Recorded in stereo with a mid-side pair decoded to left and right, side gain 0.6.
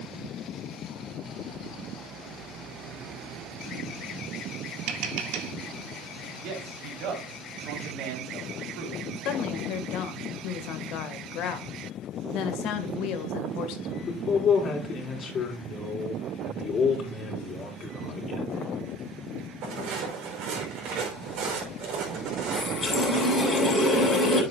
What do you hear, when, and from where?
4.9 s tapping: 70° right, 2.0 m
6.4 s a man speaking: 70° right, 3.5 m
9.2 s a woman speaking: 70° left, 1.5 m
14.1 s a man speaking: 40° left, 4 m
19.6 s footsteps: 65° right, 4.5 m
22.5 s a running tap: 35° left, 4.5 m